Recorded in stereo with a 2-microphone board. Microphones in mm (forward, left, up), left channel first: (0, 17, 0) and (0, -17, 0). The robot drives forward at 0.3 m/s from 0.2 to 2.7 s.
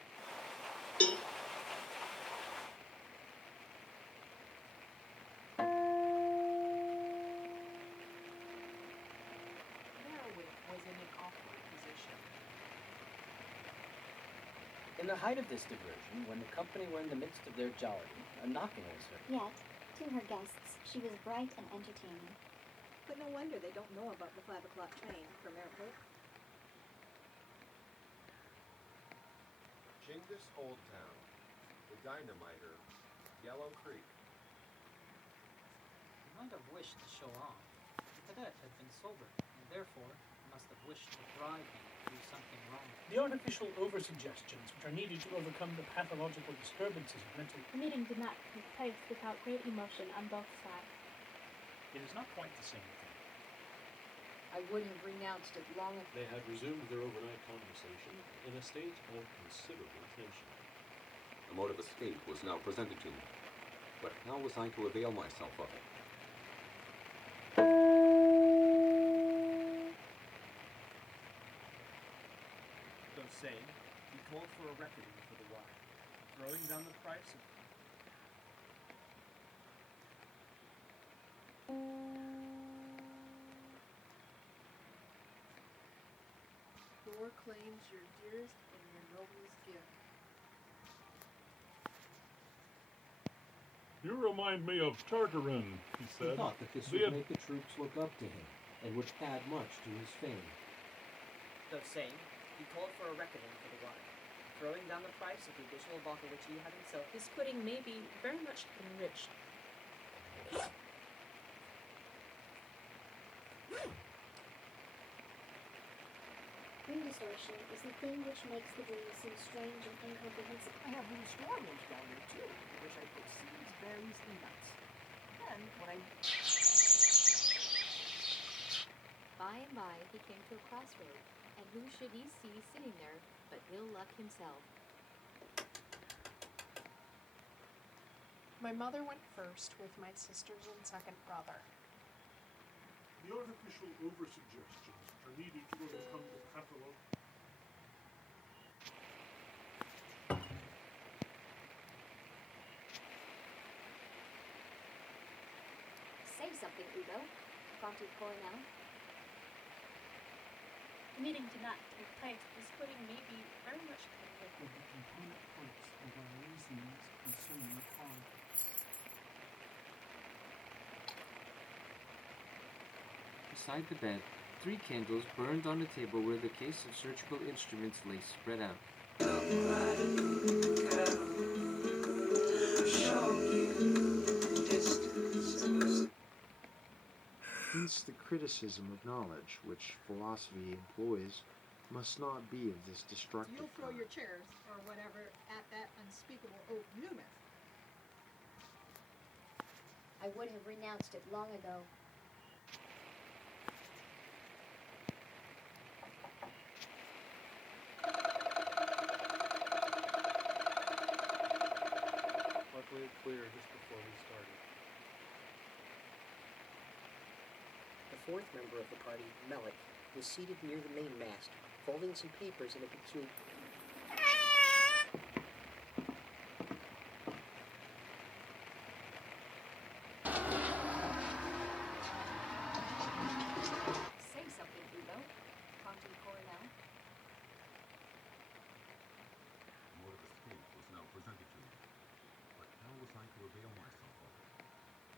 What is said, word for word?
In the height of this diversion, when the company were in the midst of their jollity, a knocking was heard. Yet, to her guests, she was bright and entertaining. But no wonder they don't know about the five o'clock train from airport. Chingus Old Town, the Dynamiter, Yellow Creek. He might have wished to show off. The cadet had been sober, and therefore must have wished to bribe him to do something wrong. The artificial over-suggestions which are needed to overcome the pathological disturbances of mental... The meeting did not take place without great emotion on both sides. It is not quite the same thing. I would have renounced it long ago. They had resumed their overnight conversation in a state of considerable tension. The mode of escape was now presented to me, but how was I to avail myself of it? So saying, he called for a reckoning for the wine, throwing down the price of Thor claims your dearest and your noblest gift. You remind me of Tartarin, he said. He thought that this would make the troops look up to him, and would add much to his fame. So saying, he called for a reckoning for the wine, throwing down the price of the additional bottle which he had himself. This pudding may be very much enriched. Dream distortion is the thing which makes the dream seem strange and incomprehensible. I have little strawberries down there too, which I put seeds, berries, and nuts. Then, when I... By and by, he came to a crossroad, and who should he see sitting there but ill luck himself? My mother went first with my sisters and second brother. The artificial over-suggestions are needed to overcome the pathological... Say something, Ugo, prompted Coronel. The meeting did not take place. This pudding may be very much connected with the component points of our reasonings concerning the cause. Beside the bed, three candles burned on a table where the case of surgical instruments lay spread out. Hence the criticism of knowledge, which philosophy employs, must not be of this destructive kind. You'll throw your chairs, or whatever, at that unspeakable oath Numis. I would have renounced it long ago. Luckily it cleared just before we started. The fourth member of the party, Melik, was seated near the mainmast, folding some papers in a peculiar... Say something, Ugo, prompted Coronel. The mode of escape was now presented to me, but how was I to avail myself of it?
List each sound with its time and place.
1.0 s a cowbell: 35° left (ahead or behind), 0.9 m
5.6 s a guitar: 5° left (ahead or behind), 2.5 m
9.9 s a woman speaking: 25° right (ahead or behind), 4.5 m
15.0 s a man speaking: 25° left (ahead or behind), 1.3 m
19.3 s a woman speaking: 5° left (ahead or behind), 1.9 m
23.1 s a woman speaking: 25° right (ahead or behind), 4 m
24.9 s a splash: 25° right (ahead or behind), 5 m
30.0 s a man speaking: 10° right (ahead or behind), 3 m
36.2 s a man speaking: 25° right (ahead or behind), 3 m
43.1 s a man speaking: 20° left (ahead or behind), 1.8 m
47.7 s a woman speaking: 25° left (ahead or behind), 1.1 m
51.9 s a man speaking: 30° right (ahead or behind), 2.5 m
54.5 s a woman speaking: 30° left (ahead or behind), 1.7 m
56.1 s a man speaking: 15° right (ahead or behind), 3 m
61.5 s a man speaking: 20° right (ahead or behind), 2.5 m
67.6 s a guitar: 5° right (ahead or behind), 1.4 m
73.2 s a man speaking: 20° right (ahead or behind), 1.3 m
76.5 s a doorbell: 5° right (ahead or behind), 1.8 m
81.7 s a piano: 10° left (ahead or behind), 1.9 m
87.0 s a woman speaking: 20° right (ahead or behind), 4.5 m
94.0 s a man speaking: 30° right (ahead or behind), 0.8 m
96.2 s a man speaking: 35° right (ahead or behind), 3 m
101.7 s a man speaking: 20° right (ahead or behind), 1.3 m
107.1 s a woman speaking: 15° left (ahead or behind), 1.2 m
110.1 s a zipper: 5° right (ahead or behind), 1.6 m
116.9 s a woman speaking: 30° right (ahead or behind), 2 m
120.8 s a man speaking: 35° left (ahead or behind), 1.1 m
126.2 s a bird: 20° right (ahead or behind), 0.8 m
129.4 s a woman speaking: 10° left (ahead or behind), 1.3 m
135.4 s a crack: 10° right (ahead or behind), 2.5 m
138.6 s a woman speaking: 20° right (ahead or behind), 0.8 m
143.2 s a man speaking: 25° right (ahead or behind), 3.5 m
145.9 s a piano: 5° right (ahead or behind), 3.5 m
150.3 s a cupboard door: 35° left (ahead or behind), 0.6 m
156.2 s a woman speaking: 20° left (ahead or behind), 1.4 m
161.2 s a woman speaking: 5° right (ahead or behind), 2.5 m
162.6 s a woman speaking: 25° right (ahead or behind), 2 m
164.6 s a man speaking: 15° right (ahead or behind), 5 m
167.2 s keys jangling: 40° left (ahead or behind), 1.1 m
171.1 s a splash: 20° left (ahead or behind), 1.7 m
173.5 s a man speaking: 35° left (ahead or behind), 0.9 m
179.2 s a guitar: 15° right (ahead or behind), 3 m
186.2 s breathing: 80° left, 0.8 m
187.7 s a man speaking: 35° left (ahead or behind), 0.9 m
193.4 s a woman speaking: 10° right (ahead or behind), 4 m
200.2 s a woman speaking: 15° right (ahead or behind), 4 m
206.0 s knocking: centre (ahead or behind), 2.5 m
208.0 s a rattle: 10° left (ahead or behind), 1.7 m
212.7 s a man speaking: 20° right (ahead or behind), 1.1 m
218.1 s a man speaking: 10° left (ahead or behind), 1.0 m
223.4 s a cat meowing: 25° left (ahead or behind), 0.6 m
225.1 s footsteps: 45° right (ahead or behind), 0.5 m; by 227.5 s 25° right (ahead or behind), 1.5 m
230.2 s running footsteps: 50° right (ahead or behind), 0.6 m; by 234.1 s 25° right (ahead or behind), 3.5 m
234.2 s a woman speaking: 15° right (ahead or behind), 4.5 m
239.9 s a man speaking: 10° right (ahead or behind), 4.5 m